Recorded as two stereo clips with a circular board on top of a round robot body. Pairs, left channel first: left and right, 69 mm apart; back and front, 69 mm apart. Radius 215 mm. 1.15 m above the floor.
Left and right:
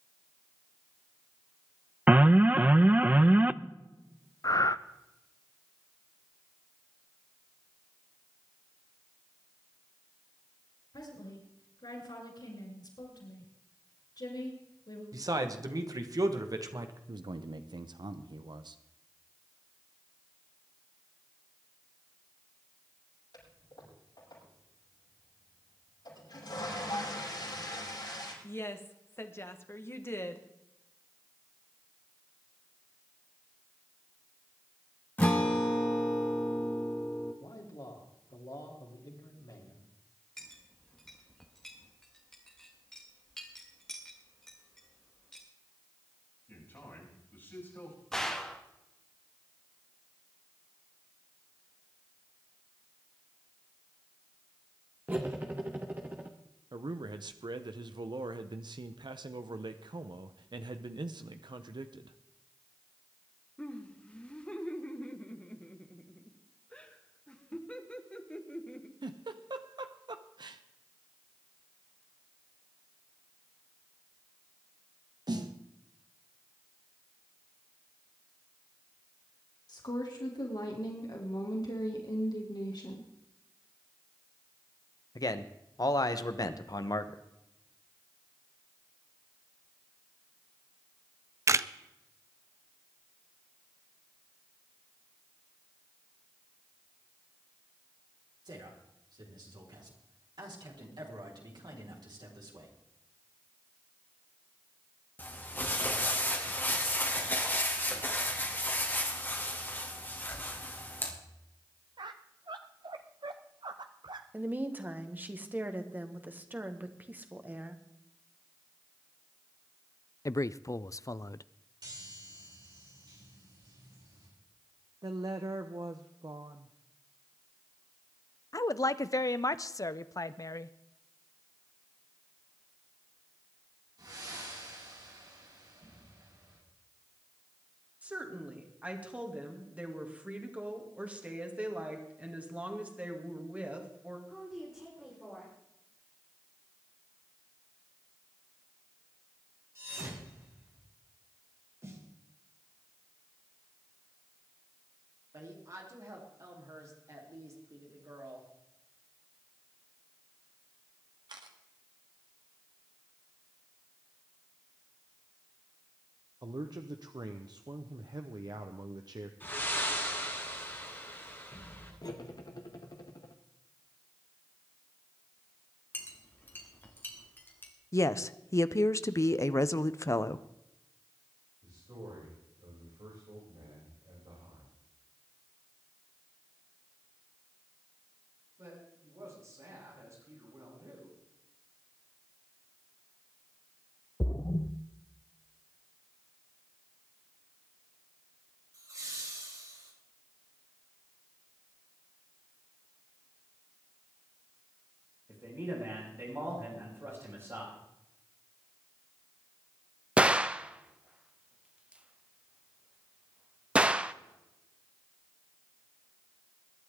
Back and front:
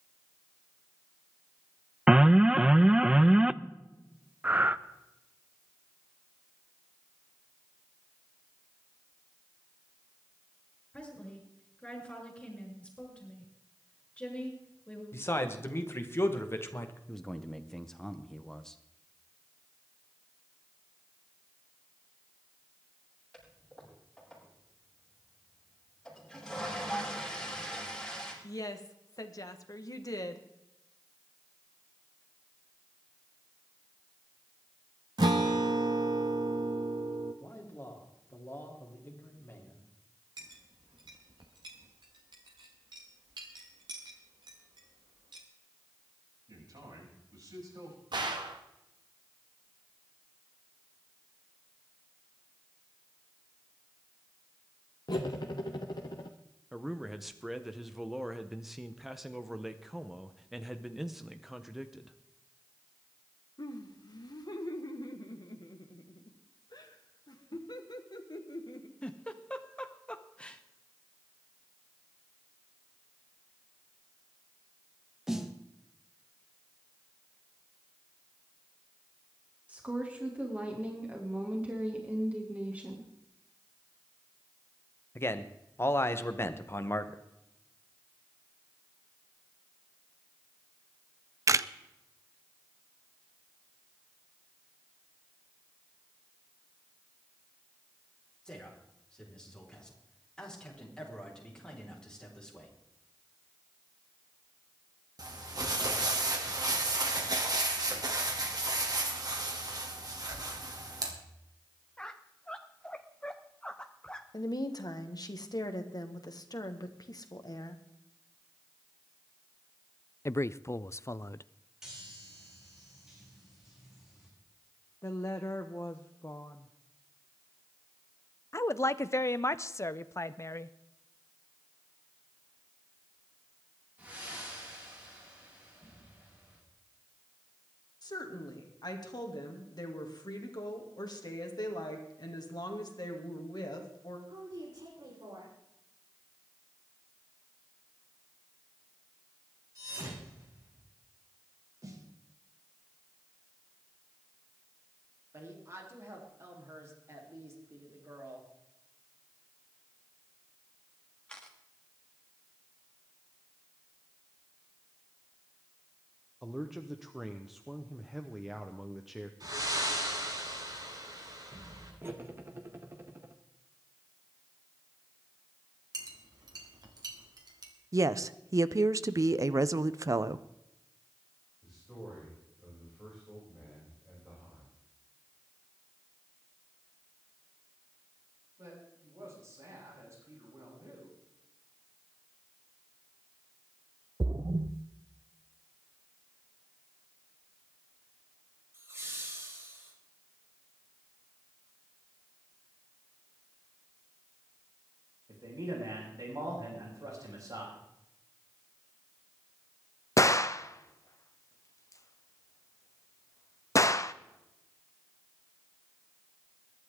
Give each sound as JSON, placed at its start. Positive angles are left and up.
{"t": 2.1, "sound": "an alarm", "azimuth_deg": -60, "distance_m": 0.7}
{"t": 4.4, "sound": "breathing", "azimuth_deg": 65, "distance_m": 0.8}
{"t": 10.9, "sound": "a woman speaking", "azimuth_deg": 105, "distance_m": 7.0}
{"t": 15.1, "sound": "a man speaking", "azimuth_deg": -125, "distance_m": 1.6}
{"t": 17.1, "sound": "a man speaking", "azimuth_deg": -95, "distance_m": 0.9}
{"t": 23.3, "sound": "a toilet flushing", "azimuth_deg": 95, "distance_m": 7.0}
{"t": 28.4, "sound": "a woman speaking", "azimuth_deg": 145, "distance_m": 1.4}
{"t": 35.2, "sound": "a guitar", "azimuth_deg": 20, "distance_m": 0.8}
{"t": 37.4, "sound": "a man speaking", "azimuth_deg": 120, "distance_m": 3.0}
{"t": 40.4, "sound": "a clink", "azimuth_deg": 10, "distance_m": 0.6}
{"t": 46.5, "sound": "a man speaking", "azimuth_deg": 30, "distance_m": 7.5}
{"t": 48.1, "sound": "a gunshot", "azimuth_deg": 5, "distance_m": 1.6}
{"t": 55.1, "sound": "cutlery clinking", "azimuth_deg": -155, "distance_m": 0.6}
{"t": 56.7, "sound": "a man speaking", "azimuth_deg": -85, "distance_m": 0.8}
{"t": 63.6, "sound": "laughter", "azimuth_deg": 165, "distance_m": 1.8}
{"t": 69.0, "sound": "a giggle", "azimuth_deg": -105, "distance_m": 0.8}
{"t": 75.3, "sound": "a snare drum", "azimuth_deg": -85, "distance_m": 1.6}
{"t": 79.7, "sound": "a woman speaking", "azimuth_deg": 70, "distance_m": 2.5}
{"t": 85.2, "sound": "a man speaking", "azimuth_deg": 125, "distance_m": 1.0}
{"t": 91.5, "sound": "a camera shutter", "azimuth_deg": -45, "distance_m": 0.6}
{"t": 98.5, "sound": "a man speaking", "azimuth_deg": -100, "distance_m": 4.5}
{"t": 105.2, "sound": "crumpling", "azimuth_deg": 25, "distance_m": 2.5}
{"t": 112.0, "sound": "a squeak", "azimuth_deg": -100, "distance_m": 0.6}
{"t": 114.3, "sound": "a woman speaking", "azimuth_deg": -155, "distance_m": 1.7}
{"t": 120.2, "sound": "a man speaking", "azimuth_deg": 130, "distance_m": 0.5}
{"t": 121.8, "sound": "a chime", "azimuth_deg": -85, "distance_m": 9.0}
{"t": 125.0, "sound": "a woman speaking", "azimuth_deg": -125, "distance_m": 0.7}
{"t": 128.5, "sound": "a woman speaking", "azimuth_deg": 130, "distance_m": 0.6}
{"t": 134.0, "sound": "breathing", "azimuth_deg": -70, "distance_m": 7.5}
{"t": 138.0, "sound": "a woman speaking", "azimuth_deg": -160, "distance_m": 2.5}
{"t": 144.3, "sound": "a woman speaking", "azimuth_deg": -5, "distance_m": 4.5}
{"t": 149.8, "sound": "a thud", "azimuth_deg": -40, "distance_m": 3.5}
{"t": 151.8, "sound": "a snare drum", "azimuth_deg": -40, "distance_m": 1.9}
{"t": 155.3, "sound": "a woman speaking", "azimuth_deg": -50, "distance_m": 3.5}
{"t": 161.3, "sound": "a camera shutter", "azimuth_deg": -105, "distance_m": 1.5}
{"t": 166.4, "sound": "a man speaking", "azimuth_deg": -85, "distance_m": 1.1}
{"t": 169.4, "sound": "breathing", "azimuth_deg": 25, "distance_m": 10.0}
{"t": 172.0, "sound": "cutlery clinking", "azimuth_deg": 60, "distance_m": 0.9}
{"t": 175.9, "sound": "a clink", "azimuth_deg": 25, "distance_m": 2.0}
{"t": 177.9, "sound": "a woman speaking", "azimuth_deg": 40, "distance_m": 0.6}
{"t": 181.6, "sound": "a man speaking", "azimuth_deg": -85, "distance_m": 7.0}
{"t": 188.6, "sound": "a man speaking", "azimuth_deg": -45, "distance_m": 9.0}
{"t": 194.2, "sound": "a splash", "azimuth_deg": 35, "distance_m": 0.6}
{"t": 198.7, "sound": "laughter", "azimuth_deg": -50, "distance_m": 8.0}
{"t": 205.3, "sound": "a man speaking", "azimuth_deg": -35, "distance_m": 8.0}
{"t": 210.2, "sound": "a gunshot", "azimuth_deg": -160, "distance_m": 0.9}